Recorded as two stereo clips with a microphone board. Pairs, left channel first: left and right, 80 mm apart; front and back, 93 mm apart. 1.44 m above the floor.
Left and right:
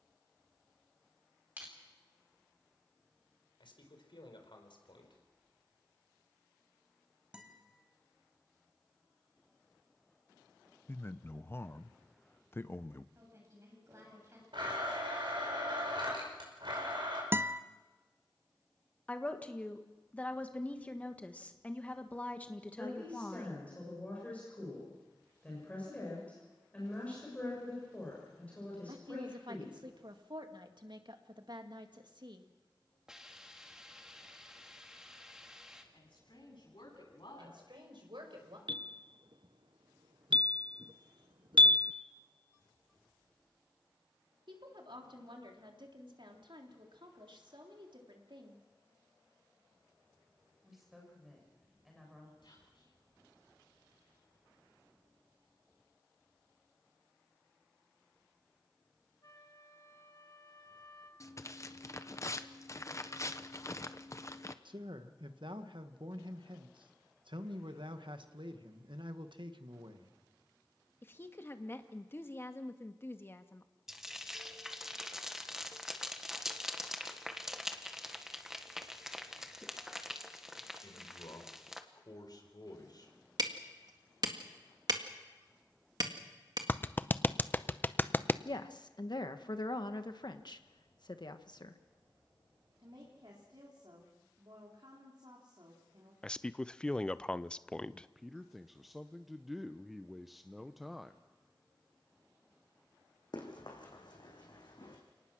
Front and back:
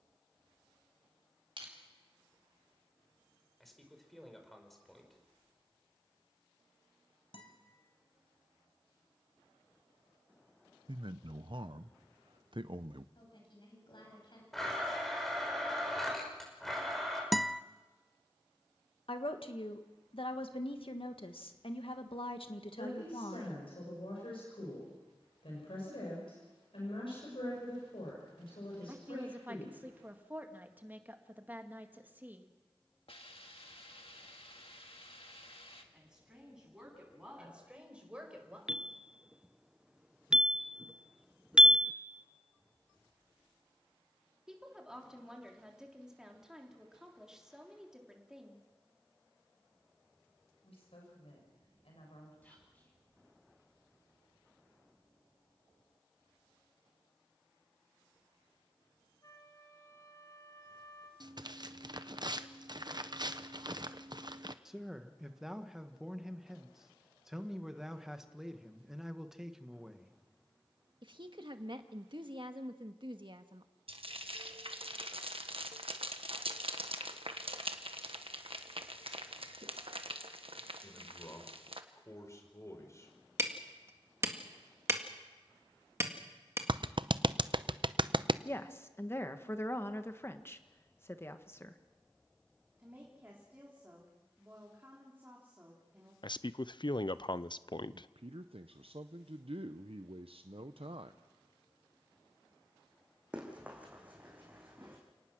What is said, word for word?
I speak with feeling upon this point. They meant no harm. They only... Oh, Becky, I'm glad I kept it. I wrote to you that I was beneath your notice, and you have obliged me to tell you why. Let this stand till the water's cool. Then press it out and mash the bread with a fork until it is I feel as if free. I could sleep for a fortnight to make up for the bad nights at sea. And strange work it was. And strange work it was. People have often wondered how Dickens found time to accomplish so many different things. We spoke of it in our own time. Sir, if thou have borne him hence, tell me where thou hast laid him, and I will take him away. If he could have met enthusiasm with enthusiasm. In a gruff, hoarse voice. Yes, and there, further on, are the French, said the officer. To make Castile soap, boil common soft soap in a... I speak with feeling upon this point. If Peter thinks of something to do, he wastes no time.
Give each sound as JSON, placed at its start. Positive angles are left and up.
{"t": 1.6, "sound": "crushing", "azimuth_deg": -155, "distance_m": 4.0}
{"t": 3.6, "sound": "a man speaking", "azimuth_deg": 90, "distance_m": 4.5}
{"t": 7.3, "sound": "a guitar", "azimuth_deg": -10, "distance_m": 3.5}
{"t": 10.9, "sound": "a man speaking", "azimuth_deg": 150, "distance_m": 0.8}
{"t": 13.2, "sound": "a woman speaking", "azimuth_deg": -35, "distance_m": 8.0}
{"t": 14.5, "sound": "a blender", "azimuth_deg": -90, "distance_m": 5.5}
{"t": 17.3, "sound": "a guitar", "azimuth_deg": -90, "distance_m": 0.5}
{"t": 19.1, "sound": "a woman speaking", "azimuth_deg": 20, "distance_m": 1.8}
{"t": 22.8, "sound": "a woman speaking", "azimuth_deg": 20, "distance_m": 6.5}
{"t": 28.9, "sound": "a woman speaking", "azimuth_deg": -110, "distance_m": 1.9}
{"t": 33.1, "sound": "a hiss", "azimuth_deg": -10, "distance_m": 2.0}
{"t": 35.9, "sound": "a woman speaking", "azimuth_deg": 100, "distance_m": 10.0}
{"t": 37.4, "sound": "a woman speaking", "azimuth_deg": -100, "distance_m": 5.0}
{"t": 38.7, "sound": "a bell", "azimuth_deg": -100, "distance_m": 0.7}
{"t": 44.5, "sound": "a woman speaking", "azimuth_deg": -95, "distance_m": 3.5}
{"t": 50.6, "sound": "a woman speaking", "azimuth_deg": -5, "distance_m": 7.5}
{"t": 52.4, "sound": "whispering", "azimuth_deg": 70, "distance_m": 10.0}
{"t": 59.2, "sound": "a flute", "azimuth_deg": 50, "distance_m": 3.0}
{"t": 61.2, "sound": "tearing paper", "azimuth_deg": 140, "distance_m": 0.9}
{"t": 64.7, "sound": "a man speaking", "azimuth_deg": -95, "distance_m": 1.4}
{"t": 71.0, "sound": "a woman speaking", "azimuth_deg": 150, "distance_m": 1.6}
{"t": 73.9, "sound": "frying", "azimuth_deg": -175, "distance_m": 1.4}
{"t": 80.8, "sound": "a man speaking", "azimuth_deg": 55, "distance_m": 4.5}
{"t": 83.4, "sound": "hammering", "azimuth_deg": -120, "distance_m": 1.8}
{"t": 86.7, "sound": "a clap", "azimuth_deg": 155, "distance_m": 0.6}
{"t": 88.5, "sound": "a woman speaking", "azimuth_deg": 65, "distance_m": 1.4}
{"t": 92.8, "sound": "a woman speaking", "azimuth_deg": -110, "distance_m": 3.5}
{"t": 96.2, "sound": "a man speaking", "azimuth_deg": 15, "distance_m": 0.6}
{"t": 97.9, "sound": "a man speaking", "azimuth_deg": 180, "distance_m": 0.6}
{"t": 103.3, "sound": "running footsteps", "azimuth_deg": 105, "distance_m": 4.5}